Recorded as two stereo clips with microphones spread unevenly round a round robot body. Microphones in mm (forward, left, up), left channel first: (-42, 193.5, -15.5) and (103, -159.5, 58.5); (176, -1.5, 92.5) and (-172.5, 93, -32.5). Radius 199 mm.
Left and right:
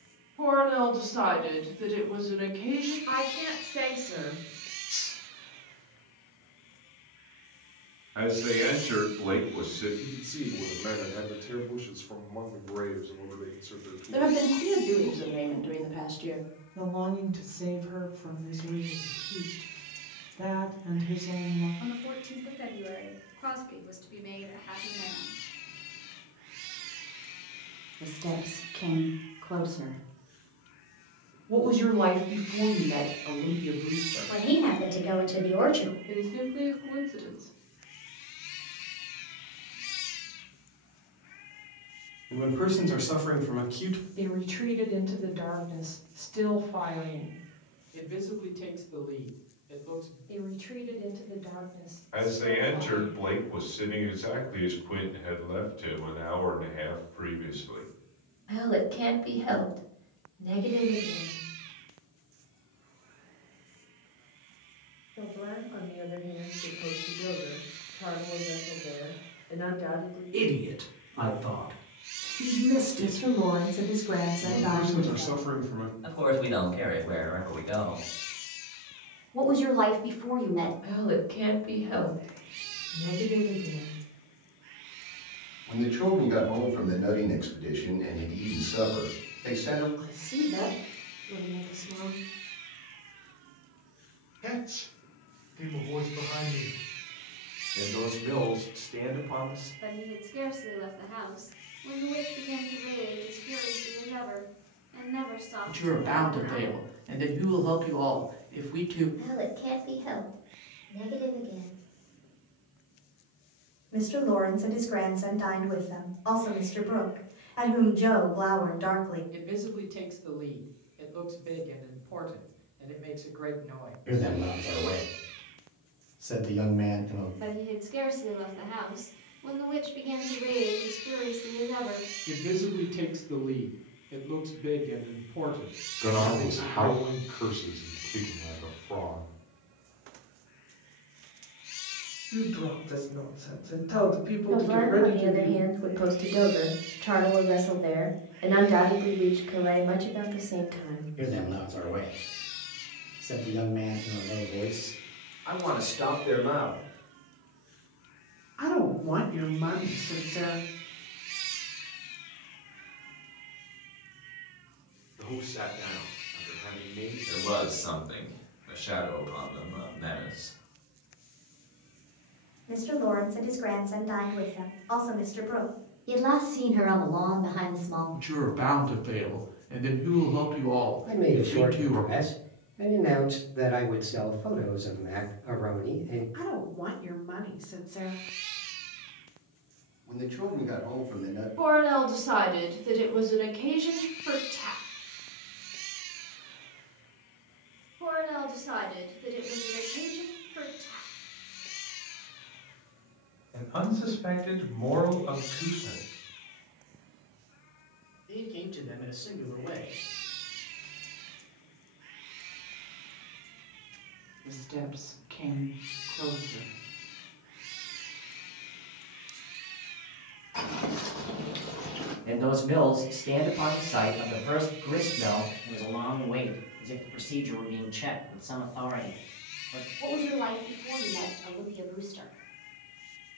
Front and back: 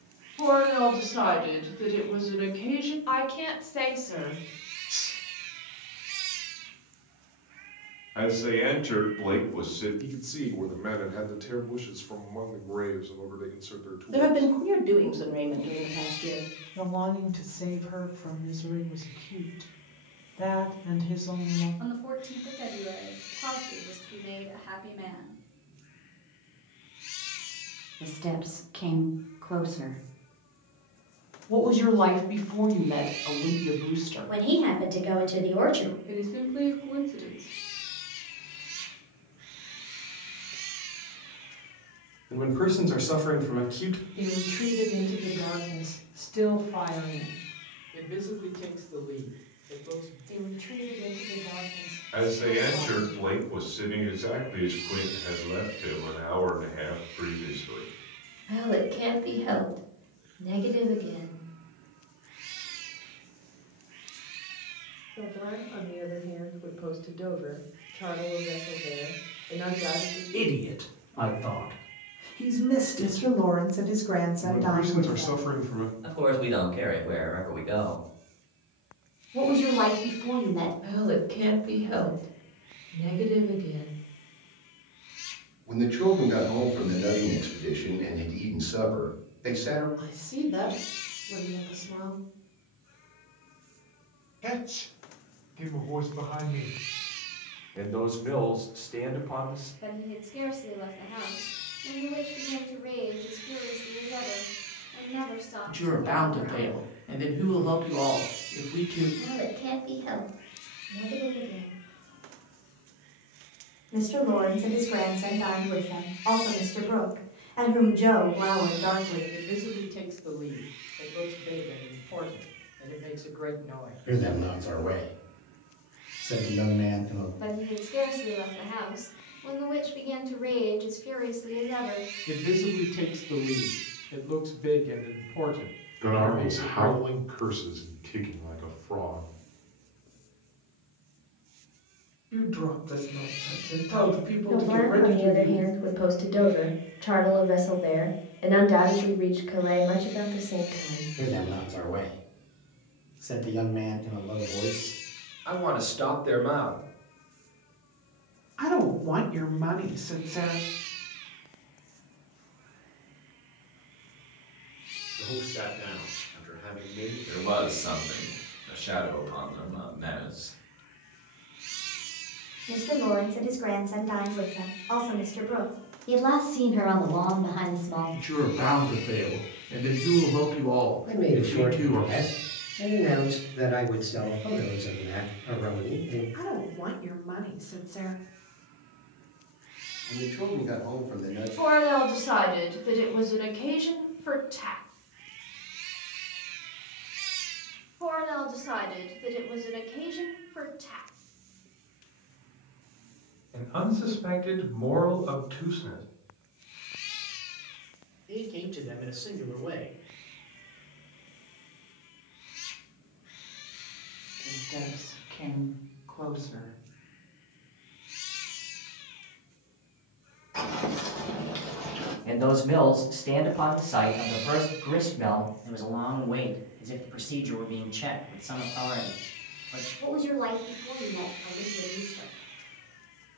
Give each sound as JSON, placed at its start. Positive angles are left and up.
{"t": 0.4, "sound": "a woman speaking", "azimuth_deg": -55, "distance_m": 1.2}
{"t": 3.1, "sound": "a woman speaking", "azimuth_deg": -10, "distance_m": 0.7}
{"t": 4.9, "sound": "a hiss", "azimuth_deg": 105, "distance_m": 0.8}
{"t": 8.2, "sound": "a man speaking", "azimuth_deg": -45, "distance_m": 1.0}
{"t": 10.0, "sound": "a man speaking", "azimuth_deg": 150, "distance_m": 0.7}
{"t": 14.1, "sound": "a woman speaking", "azimuth_deg": -175, "distance_m": 1.0}
{"t": 16.8, "sound": "a woman speaking", "azimuth_deg": 35, "distance_m": 1.4}
{"t": 21.8, "sound": "a woman speaking", "azimuth_deg": 120, "distance_m": 0.9}
{"t": 28.0, "sound": "a woman speaking", "azimuth_deg": -155, "distance_m": 0.7}
{"t": 31.5, "sound": "a woman speaking", "azimuth_deg": 0, "distance_m": 0.7}
{"t": 34.3, "sound": "a woman speaking", "azimuth_deg": 140, "distance_m": 1.2}
{"t": 36.0, "sound": "a woman speaking", "azimuth_deg": 180, "distance_m": 0.9}
{"t": 42.3, "sound": "a man speaking", "azimuth_deg": 50, "distance_m": 1.4}
{"t": 44.2, "sound": "a woman speaking", "azimuth_deg": 5, "distance_m": 1.2}
{"t": 47.9, "sound": "a man speaking", "azimuth_deg": 60, "distance_m": 1.5}
{"t": 50.3, "sound": "a woman speaking", "azimuth_deg": 100, "distance_m": 1.8}
{"t": 52.1, "sound": "a man speaking", "azimuth_deg": 115, "distance_m": 1.5}
{"t": 58.5, "sound": "a woman speaking", "azimuth_deg": 125, "distance_m": 1.3}
{"t": 65.2, "sound": "a woman speaking", "azimuth_deg": 85, "distance_m": 1.3}
{"t": 70.3, "sound": "a man speaking", "azimuth_deg": -125, "distance_m": 0.7}
{"t": 73.0, "sound": "a woman speaking", "azimuth_deg": 80, "distance_m": 1.1}
{"t": 74.4, "sound": "a man speaking", "azimuth_deg": 15, "distance_m": 0.8}
{"t": 76.0, "sound": "a man speaking", "azimuth_deg": 115, "distance_m": 1.8}
{"t": 79.3, "sound": "a woman speaking", "azimuth_deg": 105, "distance_m": 1.1}
{"t": 80.8, "sound": "a woman speaking", "azimuth_deg": 120, "distance_m": 1.9}
{"t": 85.7, "sound": "a man speaking", "azimuth_deg": 120, "distance_m": 1.6}
{"t": 90.0, "sound": "a woman speaking", "azimuth_deg": 50, "distance_m": 0.8}
{"t": 94.4, "sound": "a man speaking", "azimuth_deg": 75, "distance_m": 1.3}
{"t": 97.8, "sound": "a man speaking", "azimuth_deg": -120, "distance_m": 0.8}
{"t": 99.8, "sound": "a woman speaking", "azimuth_deg": -110, "distance_m": 0.7}
{"t": 105.7, "sound": "a woman speaking", "azimuth_deg": -55, "distance_m": 1.0}
{"t": 109.2, "sound": "a woman speaking", "azimuth_deg": -170, "distance_m": 1.2}
{"t": 113.9, "sound": "a woman speaking", "azimuth_deg": 70, "distance_m": 1.4}
{"t": 119.3, "sound": "a man speaking", "azimuth_deg": -50, "distance_m": 0.8}
{"t": 124.1, "sound": "a man speaking", "azimuth_deg": 40, "distance_m": 1.0}
{"t": 127.4, "sound": "a woman speaking", "azimuth_deg": -55, "distance_m": 0.7}
{"t": 132.3, "sound": "a man speaking", "azimuth_deg": 5, "distance_m": 0.9}
{"t": 136.0, "sound": "a man speaking", "azimuth_deg": -175, "distance_m": 1.2}
{"t": 142.3, "sound": "a woman speaking", "azimuth_deg": 100, "distance_m": 1.8}
{"t": 144.5, "sound": "a woman speaking", "azimuth_deg": -45, "distance_m": 0.7}
{"t": 151.2, "sound": "a man speaking", "azimuth_deg": 80, "distance_m": 1.0}
{"t": 155.4, "sound": "a man speaking", "azimuth_deg": 120, "distance_m": 1.3}
{"t": 158.6, "sound": "a woman speaking", "azimuth_deg": 145, "distance_m": 0.8}
{"t": 165.2, "sound": "a man speaking", "azimuth_deg": 70, "distance_m": 0.9}
{"t": 167.3, "sound": "a man speaking", "azimuth_deg": 115, "distance_m": 2.0}
{"t": 172.7, "sound": "a woman speaking", "azimuth_deg": 65, "distance_m": 1.5}
{"t": 176.1, "sound": "a woman speaking", "azimuth_deg": -115, "distance_m": 0.8}
{"t": 178.1, "sound": "a woman speaking", "azimuth_deg": -60, "distance_m": 1.3}
{"t": 181.1, "sound": "a man speaking", "azimuth_deg": 45, "distance_m": 1.6}
{"t": 186.3, "sound": "a woman speaking", "azimuth_deg": 105, "distance_m": 0.8}
{"t": 190.1, "sound": "a man speaking", "azimuth_deg": 25, "distance_m": 0.9}
{"t": 191.6, "sound": "a woman speaking", "azimuth_deg": -60, "distance_m": 0.7}
{"t": 198.0, "sound": "a woman speaking", "azimuth_deg": -135, "distance_m": 0.8}
{"t": 203.5, "sound": "a man speaking", "azimuth_deg": 145, "distance_m": 1.4}
{"t": 208.3, "sound": "a man speaking", "azimuth_deg": 110, "distance_m": 1.7}
{"t": 214.4, "sound": "a woman speaking", "azimuth_deg": -65, "distance_m": 0.7}
{"t": 220.5, "sound": "footsteps", "azimuth_deg": 55, "distance_m": 1.3}
{"t": 222.2, "sound": "a man speaking", "azimuth_deg": -130, "distance_m": 1.2}
{"t": 225.6, "sound": "a man speaking", "azimuth_deg": 100, "distance_m": 1.6}
{"t": 230.0, "sound": "a woman speaking", "azimuth_deg": 60, "distance_m": 1.7}